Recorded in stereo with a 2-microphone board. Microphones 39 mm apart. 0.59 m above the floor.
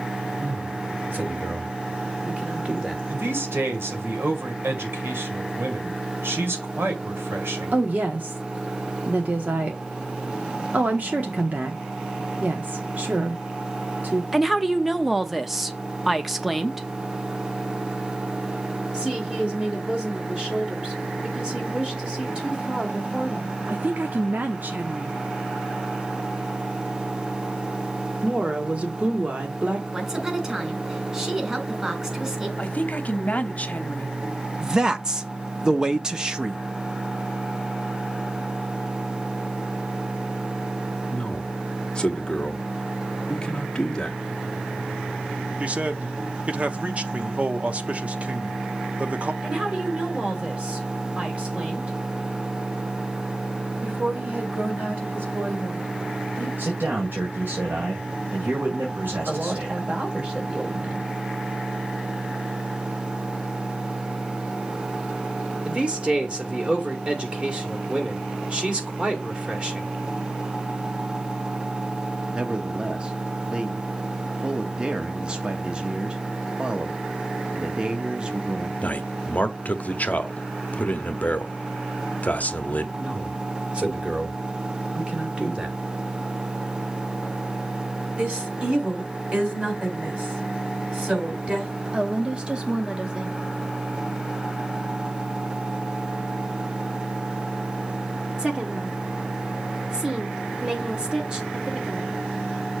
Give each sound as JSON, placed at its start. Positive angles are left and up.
{"t": 0.4, "sound": "a man speaking", "side_deg": -50, "distance_m": 4.0}
{"t": 3.1, "sound": "a man speaking", "side_deg": -75, "distance_m": 2.0}
{"t": 7.7, "sound": "a woman speaking", "side_deg": -40, "distance_m": 1.1}
{"t": 14.3, "sound": "a woman speaking", "side_deg": 0, "distance_m": 0.7}
{"t": 18.9, "sound": "a woman speaking", "side_deg": -25, "distance_m": 1.6}
{"t": 23.7, "sound": "a woman speaking", "side_deg": -45, "distance_m": 0.8}
{"t": 28.2, "sound": "a woman speaking", "side_deg": -30, "distance_m": 1.8}
{"t": 29.9, "sound": "a woman speaking", "side_deg": -15, "distance_m": 3.5}
{"t": 32.6, "sound": "a woman speaking", "side_deg": 40, "distance_m": 1.0}
{"t": 34.6, "sound": "a man speaking", "side_deg": -15, "distance_m": 0.6}
{"t": 41.1, "sound": "a man speaking", "side_deg": 20, "distance_m": 1.3}
{"t": 45.6, "sound": "a man speaking", "side_deg": -30, "distance_m": 0.8}
{"t": 49.4, "sound": "a woman speaking", "side_deg": -30, "distance_m": 3.0}
{"t": 53.8, "sound": "a woman speaking", "side_deg": -45, "distance_m": 3.5}
{"t": 56.6, "sound": "a man speaking", "side_deg": -55, "distance_m": 2.0}
{"t": 59.2, "sound": "a man speaking", "side_deg": -30, "distance_m": 3.0}
{"t": 65.7, "sound": "a man speaking", "side_deg": -25, "distance_m": 2.0}
{"t": 72.3, "sound": "a man speaking", "side_deg": -20, "distance_m": 0.9}
{"t": 78.8, "sound": "a man speaking", "side_deg": 40, "distance_m": 0.9}
{"t": 83.0, "sound": "a man speaking", "side_deg": -30, "distance_m": 2.0}
{"t": 88.2, "sound": "a woman speaking", "side_deg": -35, "distance_m": 4.5}
{"t": 91.9, "sound": "a woman speaking", "side_deg": -20, "distance_m": 0.8}
{"t": 98.4, "sound": "a woman speaking", "side_deg": -20, "distance_m": 1.1}